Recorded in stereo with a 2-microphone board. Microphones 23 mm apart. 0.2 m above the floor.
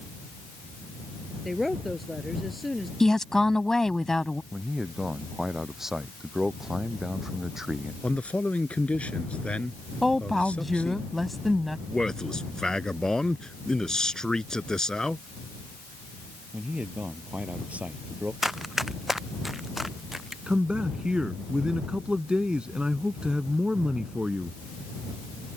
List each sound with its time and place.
1.4 s a woman speaking: centre (ahead or behind)
3.0 s a woman speaking: 20° left (ahead or behind)
4.5 s a man speaking: 20° right (ahead or behind)
8.0 s a man speaking: 65° left (ahead or behind)
10.0 s a woman speaking: centre (ahead or behind)
11.9 s a man speaking: 25° left (ahead or behind)
16.5 s a man speaking: 70° right (ahead or behind)
18.4 s running footsteps: 10° right (ahead or behind)
20.5 s a man speaking: 40° right (ahead or behind)